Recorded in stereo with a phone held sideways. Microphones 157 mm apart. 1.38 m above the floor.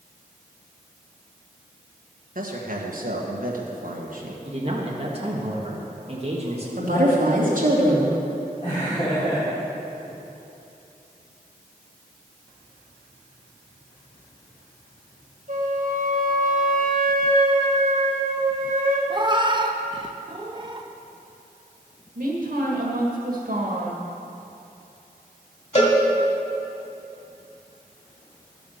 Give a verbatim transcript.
Professor had himself invented the flying machine. He did not at that time, however, engage in his... The butterflies' children. Meantime, a month was gone.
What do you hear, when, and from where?
2.4 s a man speaking: 65° right (ahead or behind), 1.6 m
4.5 s a man speaking: 40° right (ahead or behind), 1.6 m
6.8 s a woman speaking: 60° right (ahead or behind), 3 m
8.6 s laughter: 45° left (ahead or behind), 4 m
15.5 s a flute: 60° right (ahead or behind), 1.6 m
19.1 s a cat meowing: 30° right (ahead or behind), 0.7 m
22.1 s a woman speaking: 75° right (ahead or behind), 1.6 m
25.8 s a cowbell: 40° left (ahead or behind), 1.6 m